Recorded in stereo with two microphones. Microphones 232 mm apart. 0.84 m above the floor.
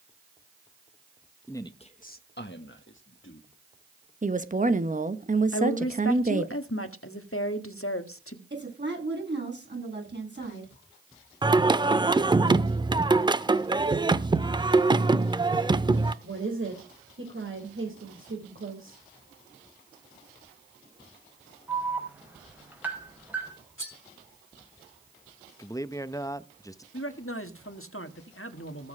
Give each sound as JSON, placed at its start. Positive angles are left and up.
{"t": 1.5, "sound": "a man speaking", "side_deg": 10, "distance_m": 1.1}
{"t": 4.2, "sound": "a woman speaking", "side_deg": -35, "distance_m": 1.2}
{"t": 5.5, "sound": "a woman speaking", "side_deg": 70, "distance_m": 1.6}
{"t": 8.5, "sound": "a woman speaking", "side_deg": -50, "distance_m": 9.0}
{"t": 11.4, "sound": "singing", "side_deg": -20, "distance_m": 0.7}
{"t": 16.2, "sound": "a woman speaking", "side_deg": -60, "distance_m": 3.0}
{"t": 21.7, "sound": "an alarm", "side_deg": -5, "distance_m": 4.5}
{"t": 23.8, "sound": "cutlery clinking", "side_deg": 60, "distance_m": 3.5}
{"t": 25.6, "sound": "a man speaking", "side_deg": 15, "distance_m": 0.6}
{"t": 26.9, "sound": "a man speaking", "side_deg": 65, "distance_m": 1.8}